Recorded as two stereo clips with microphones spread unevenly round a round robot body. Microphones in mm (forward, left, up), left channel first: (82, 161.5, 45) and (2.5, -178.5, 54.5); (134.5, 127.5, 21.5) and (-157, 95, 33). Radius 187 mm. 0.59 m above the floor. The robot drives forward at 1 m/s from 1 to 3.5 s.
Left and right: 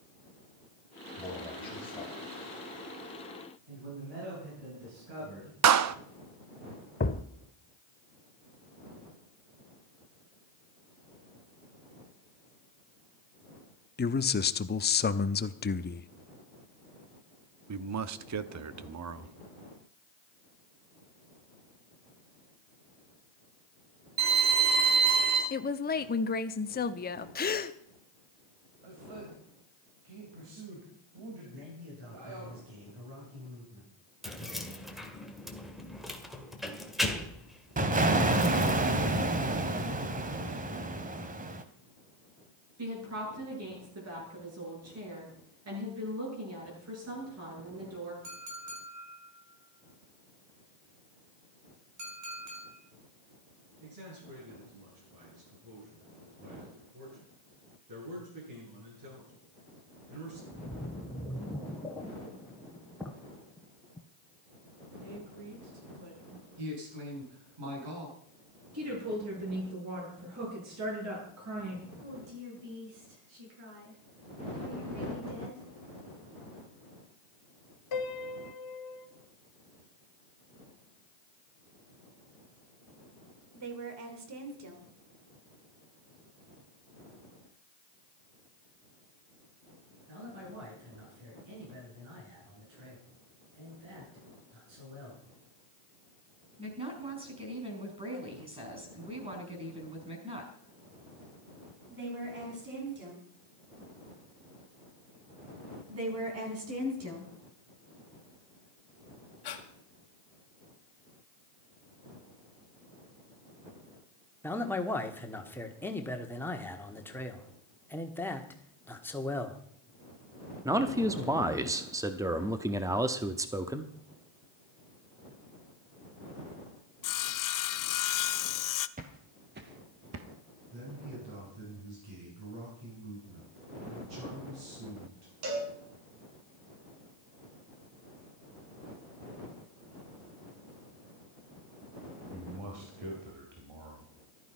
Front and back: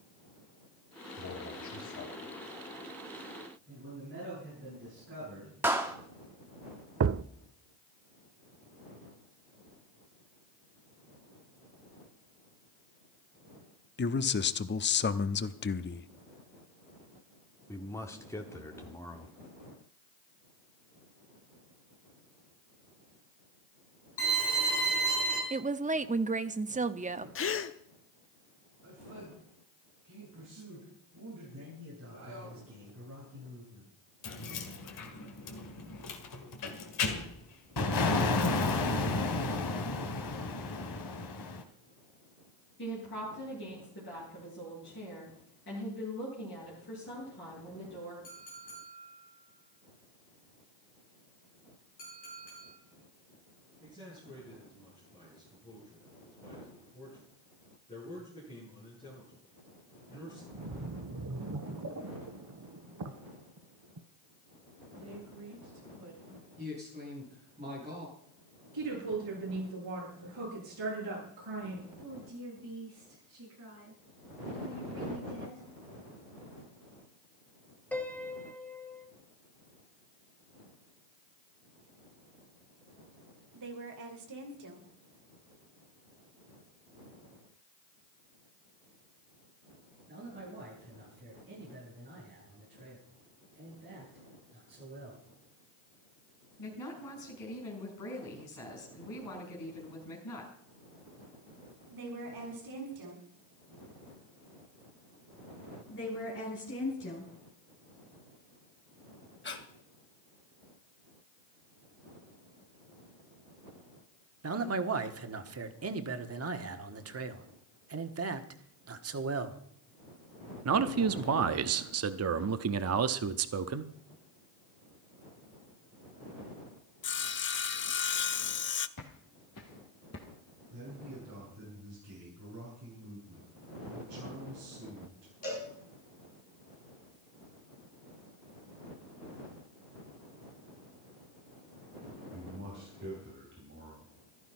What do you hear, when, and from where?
1.2 s a man speaking: straight ahead, 5 m; by 2.1 s 5° left, 4 m
3.7 s a man speaking: 115° right, 6.5 m
5.6 s a clap: 90° right, 0.7 m
7.0 s a thud: 145° left, 0.5 m
14.0 s a man speaking: 30° left, 0.8 m
17.7 s a man speaking: 70° right, 1.0 m
24.2 s a violin: 40° right, 7 m
25.5 s a woman speaking: 130° left, 0.8 m
27.4 s a gasp: 25° left, 0.9 m
28.8 s a man speaking: 125° right, 4 m
31.5 s a man speaking: 120° right, 9.5 m
34.2 s keys jangling: 15° right, 1.9 m
37.8 s an explosion: 35° right, 1.2 m
42.8 s a woman speaking: 55° right, 9 m
48.2 s a clink: 65° right, 4.5 m
53.8 s a man speaking: 70° right, 9 m
60.5 s a splash: 165° left, 1.2 m
64.9 s a woman speaking: 125° right, 6.5 m
66.6 s a man speaking: 100° right, 7.5 m
68.7 s a woman speaking: 155° right, 8.5 m
72.0 s a woman speaking: 120° right, 7 m
77.9 s a piano: 90° left, 2 m
83.5 s a woman speaking: 145° right, 3 m
90.1 s a man speaking: 105° right, 9 m
96.6 s a woman speaking: 30° right, 6 m
101.9 s a woman speaking: 165° right, 6 m
105.9 s a woman speaking: 55° right, 4.5 m
109.4 s breathing: 60° left, 2 m
114.4 s a man speaking: 160° left, 1.5 m
120.7 s a man speaking: 175° left, 0.8 m
127.0 s sawing: 55° left, 0.7 m
129.0 s footsteps: 35° right, 1.6 m; by 130.3 s 55° right, 1.1 m
130.7 s a man speaking: 130° right, 7.5 m
135.4 s a cowbell: 60° right, 5.5 m
142.3 s a man speaking: 115° right, 2.5 m